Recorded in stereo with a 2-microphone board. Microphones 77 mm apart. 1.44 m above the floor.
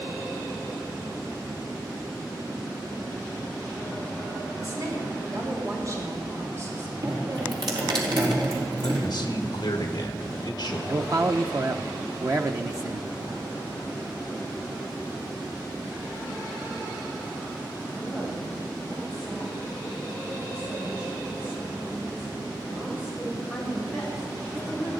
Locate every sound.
4.6 s a woman speaking: 40° right (ahead or behind), 3 m
7.0 s dripping: 75° right (ahead or behind), 3.5 m
8.8 s a man speaking: 55° left (ahead or behind), 1.9 m
10.9 s a man speaking: 45° right (ahead or behind), 0.7 m
17.9 s a woman speaking: 20° right (ahead or behind), 8 m
23.5 s a woman speaking: 5° right (ahead or behind), 7.5 m